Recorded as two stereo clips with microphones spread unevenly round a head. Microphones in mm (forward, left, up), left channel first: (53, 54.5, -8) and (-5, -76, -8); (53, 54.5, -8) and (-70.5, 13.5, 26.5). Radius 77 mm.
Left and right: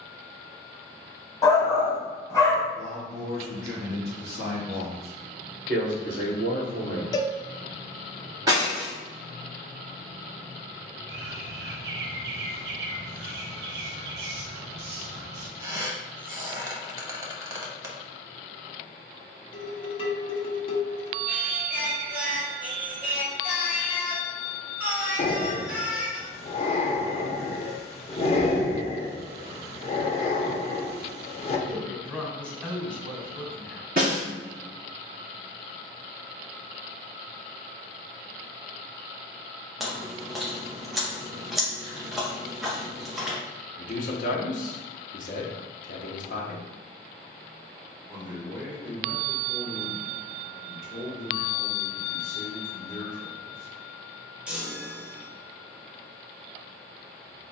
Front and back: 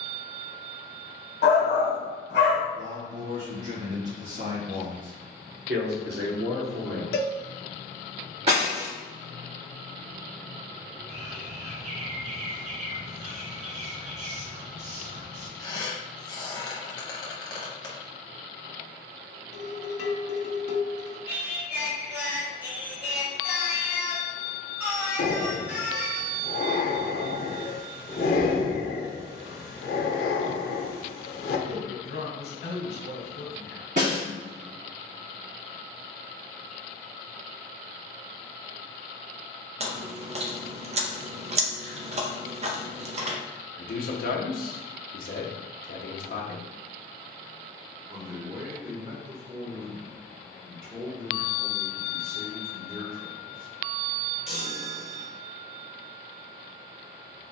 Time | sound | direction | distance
1.4 | a shout | straight ahead | 1.2 m
2.8 | a man speaking | 160° left | 1.9 m
5.7 | a man speaking | 160° right | 1.3 m
7.1 | a cowbell | 10° left | 0.6 m
8.5 | breaking glass | straight behind | 1.8 m
11.1 | a bird | 110° right | 0.8 m
15.6 | a squeak | 50° right | 0.9 m
19.5 | dishes clattering | 45° left | 1.1 m
21.3 | singing | 175° left | 1.1 m
25.2 | breathing | 25° left | 0.9 m
31.7 | a man speaking | 15° right | 1.1 m
34.0 | a snare drum | 145° right | 2.0 m
39.8 | chewing | 155° left | 0.7 m
43.8 | a man speaking | 30° left | 0.7 m
48.1 | a man speaking | 140° left | 1.3 m
54.5 | a chime | 175° left | 0.8 m